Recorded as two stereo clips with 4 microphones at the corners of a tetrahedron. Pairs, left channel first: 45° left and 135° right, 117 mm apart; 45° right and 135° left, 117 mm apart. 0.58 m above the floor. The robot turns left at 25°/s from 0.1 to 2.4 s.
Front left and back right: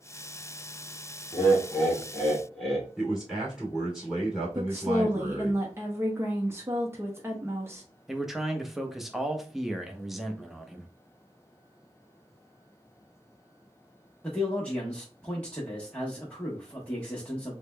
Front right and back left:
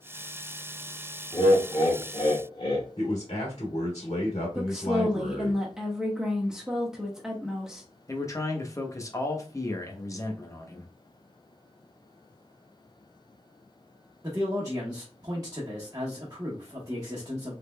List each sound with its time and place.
1.3 s laughter: 15° right, 1.6 m; by 2.9 s 40° right, 1.6 m
3.0 s a man speaking: 50° right, 1.6 m
4.5 s a woman speaking: 150° right, 0.8 m
8.1 s a man speaking: 50° right, 0.7 m
14.2 s a man speaking: 120° left, 1.0 m